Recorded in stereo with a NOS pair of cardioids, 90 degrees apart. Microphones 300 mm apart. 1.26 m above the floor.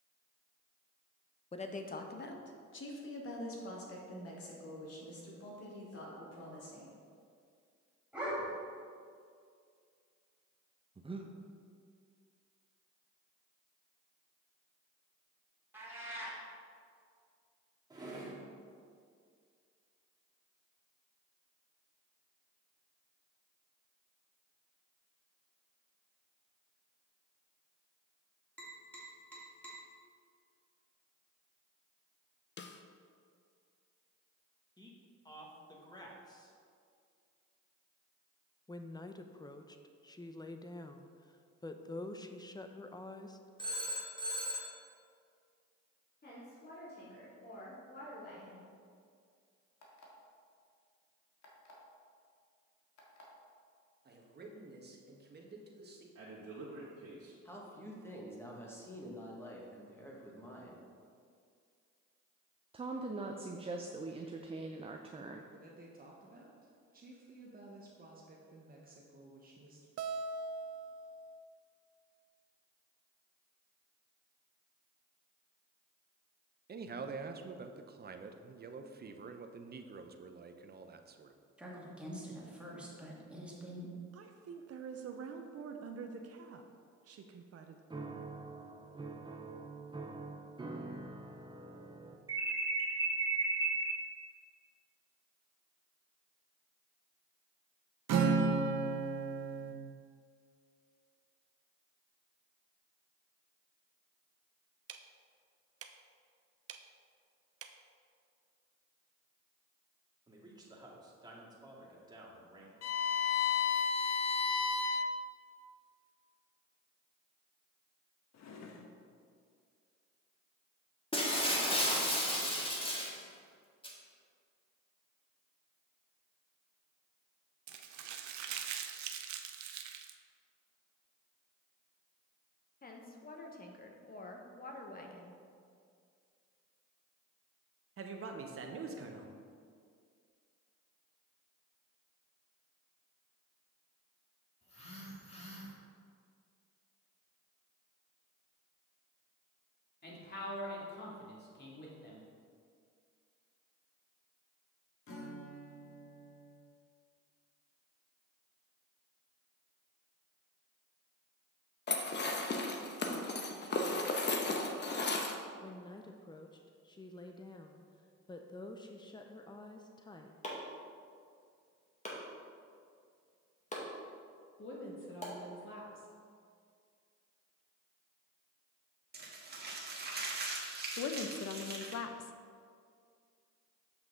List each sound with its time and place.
1.5 s a woman speaking: 20° left, 0.8 m; by 6.9 s 55° left, 3.5 m
8.1 s a dog barking: 5° right, 2.5 m
10.9 s breathing: 20° right, 0.8 m
15.7 s a cat meowing: 10° right, 2.5 m
17.9 s a drawer: 15° right, 1.7 m
28.6 s tapping: 5° left, 3 m
32.6 s a snare drum: 40° left, 0.7 m
34.8 s a man speaking: 15° left, 1.6 m
38.7 s a woman speaking: 15° left, 0.6 m
43.6 s a phone ringing: 15° left, 1.8 m
46.2 s a woman speaking: 35° left, 2.5 m
49.8 s an alarm clock: 65° left, 1.7 m
54.0 s a man speaking: 35° right, 1.5 m
56.1 s a man speaking: 60° right, 2 m
57.5 s a man speaking: 10° left, 1.8 m
62.7 s a woman speaking: 20° right, 0.5 m
65.5 s a woman speaking: 30° right, 1.1 m
70.0 s a guitar: 55° right, 0.5 m
76.7 s a man speaking: 30° right, 0.7 m
81.6 s a woman speaking: 5° right, 2 m
84.1 s a woman speaking: 55° right, 0.7 m
87.9 s a piano: 15° right, 0.7 m
92.3 s an alarm: 10° right, 2.5 m
98.1 s a guitar: 60° right, 1.0 m
104.9 s ticking: 55° right, 0.6 m
110.3 s a man speaking: 15° right, 2.5 m
112.8 s a violin: 60° left, 0.6 m
118.3 s a drawer: 65° left, 0.9 m
121.1 s breaking glass: 20° left, 1.6 m
127.7 s crumpling: 70° right, 0.7 m
132.8 s a woman speaking: 30° left, 1.2 m
138.0 s a man speaking: 50° right, 1.1 m
144.6 s a phone buzzing: 20° left, 1.7 m
150.0 s a man speaking: 35° left, 2.5 m
155.1 s a guitar: 50° left, 1.6 m
161.9 s dishes clattering: 40° left, 0.9 m
165.6 s a woman speaking: 15° left, 0.5 m
170.4 s chopping: 25° left, 1.9 m
174.6 s a woman speaking: 40° left, 1.9 m
179.1 s crumpling: 35° right, 1.8 m
181.0 s a woman speaking: 60° left, 0.7 m